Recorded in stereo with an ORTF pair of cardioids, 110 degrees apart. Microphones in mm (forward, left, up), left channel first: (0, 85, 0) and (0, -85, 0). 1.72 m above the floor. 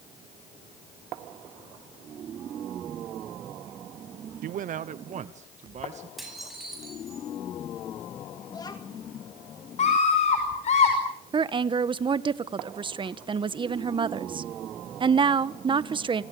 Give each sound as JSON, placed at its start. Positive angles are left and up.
{"t": 4.4, "sound": "a man speaking", "azimuth_deg": -60, "distance_m": 0.7}
{"t": 6.2, "sound": "dishes clattering", "azimuth_deg": 0, "distance_m": 9.5}
{"t": 8.5, "sound": "a child speaking", "azimuth_deg": 25, "distance_m": 2.0}
{"t": 9.8, "sound": "a scream", "azimuth_deg": 45, "distance_m": 5.5}
{"t": 11.3, "sound": "a woman speaking", "azimuth_deg": -30, "distance_m": 1.5}